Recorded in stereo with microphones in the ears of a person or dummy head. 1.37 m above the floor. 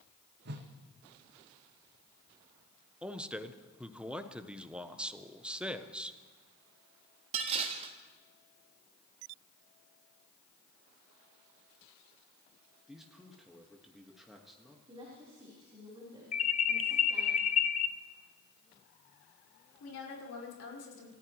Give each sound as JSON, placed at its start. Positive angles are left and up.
{"t": 0.5, "sound": "a whoosh", "side_deg": -55, "distance_m": 1.4}
{"t": 3.0, "sound": "a man speaking", "side_deg": -10, "distance_m": 0.9}
{"t": 7.3, "sound": "dishes clattering", "side_deg": -35, "distance_m": 1.5}
{"t": 12.9, "sound": "a man speaking", "side_deg": -5, "distance_m": 1.5}
{"t": 14.9, "sound": "a woman speaking", "side_deg": -25, "distance_m": 4.0}
{"t": 16.3, "sound": "an alarm", "side_deg": 30, "distance_m": 0.7}
{"t": 19.8, "sound": "a woman speaking", "side_deg": 85, "distance_m": 4.5}